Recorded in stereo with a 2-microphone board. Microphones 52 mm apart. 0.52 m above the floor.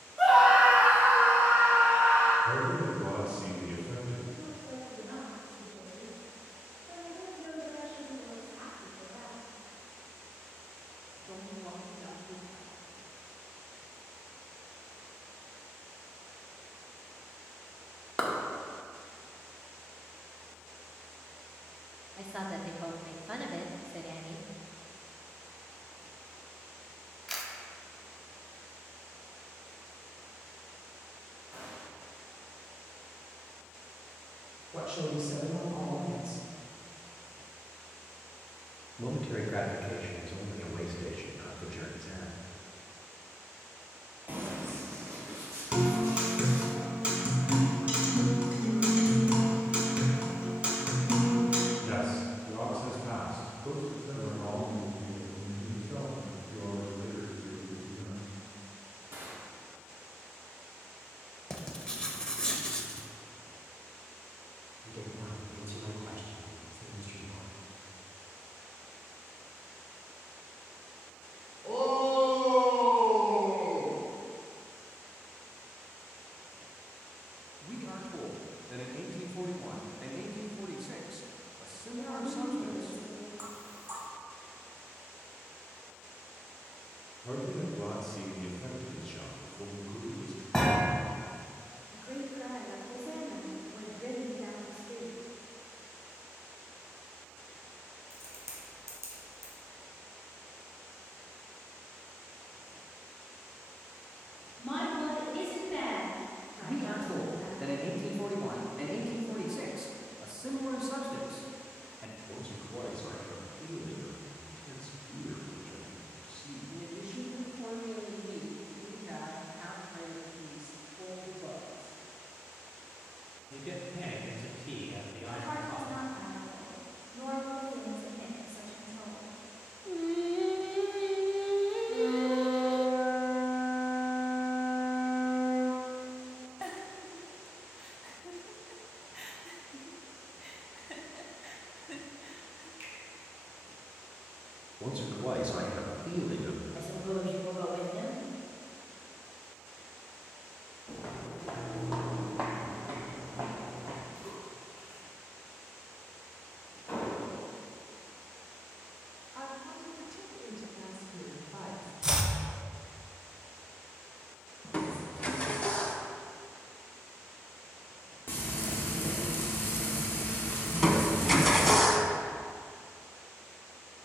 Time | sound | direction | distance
0.2 | a scream | 5° left (ahead or behind) | 0.9 m
2.5 | a man speaking | 25° right (ahead or behind) | 1.9 m
4.3 | a woman speaking | 40° right (ahead or behind) | 2 m
11.3 | a woman speaking | 10° right (ahead or behind) | 0.8 m
18.2 | a clap | 20° left (ahead or behind) | 0.9 m
22.2 | a woman speaking | 15° right (ahead or behind) | 0.6 m
27.3 | a camera shutter | 5° left (ahead or behind) | 0.7 m
31.5 | a gunshot | 40° right (ahead or behind) | 1.8 m
34.7 | a woman speaking | 20° right (ahead or behind) | 1.8 m
39.0 | a man speaking | 10° left (ahead or behind) | 0.7 m
44.3 | running footsteps | 35° right (ahead or behind) | 0.8 m
45.7 | a guitar | 25° right (ahead or behind) | 1.2 m
51.8 | a man speaking | 20° left (ahead or behind) | 1.8 m
53.6 | a man speaking | 55° right (ahead or behind) | 1.4 m
59.1 | crushing | 55° right (ahead or behind) | 1.5 m
61.5 | writing | 15° left (ahead or behind) | 0.6 m
64.8 | a woman speaking | 50° right (ahead or behind) | 1.2 m
71.6 | a shout | 15° left (ahead or behind) | 1.5 m
77.6 | a man speaking | 5° right (ahead or behind) | 0.8 m
82.0 | a woman speaking | 30° left (ahead or behind) | 1.0 m
83.4 | knocking | 40° right (ahead or behind) | 0.8 m
87.2 | a man speaking | 10° left (ahead or behind) | 1.1 m
90.5 | a thud | 10° left (ahead or behind) | 1.5 m
91.9 | a woman speaking | 20° right (ahead or behind) | 1.4 m
98.1 | a crack | 65° right (ahead or behind) | 1.5 m
104.6 | a woman speaking | 5° left (ahead or behind) | 1.2 m
106.6 | a man speaking | 10° right (ahead or behind) | 0.9 m
112.3 | a man speaking | 20° left (ahead or behind) | 1.3 m
116.7 | a woman speaking | 20° right (ahead or behind) | 0.8 m
123.5 | a man speaking | 5° left (ahead or behind) | 0.9 m
125.3 | a woman speaking | 45° right (ahead or behind) | 1.7 m
129.8 | singing | centre (ahead or behind) | 0.5 m
131.9 | a flute | 50° left (ahead or behind) | 1.9 m
136.6 | a giggle | 5° right (ahead or behind) | 0.5 m
142.8 | a finger snap | 45° right (ahead or behind) | 1.3 m
144.8 | a man speaking | 25° right (ahead or behind) | 0.9 m
146.7 | a woman speaking | 5° left (ahead or behind) | 2 m
150.9 | footsteps | 25° left (ahead or behind) | 1.1 m
154.2 | a splash | 45° right (ahead or behind) | 2.5 m
156.9 | an explosion | 40° left (ahead or behind) | 1.0 m
159.3 | a woman speaking | 10° right (ahead or behind) | 1.2 m
162.0 | chopping | 15° right (ahead or behind) | 0.5 m
164.6 | crushing | 25° left (ahead or behind) | 0.6 m
168.3 | frying | 45° left (ahead or behind) | 1.1 m
170.7 | crushing | centre (ahead or behind) | 0.6 m